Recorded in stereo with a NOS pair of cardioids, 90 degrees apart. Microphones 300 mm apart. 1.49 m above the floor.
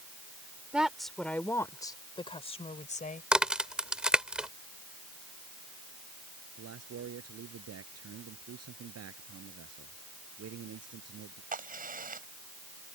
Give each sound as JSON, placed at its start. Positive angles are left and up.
{"t": 0.7, "sound": "a woman speaking", "azimuth_deg": -5}
{"t": 3.3, "sound": "a crack", "azimuth_deg": -5}
{"t": 6.6, "sound": "a man speaking", "azimuth_deg": -55}
{"t": 11.5, "sound": "a crack", "azimuth_deg": -30}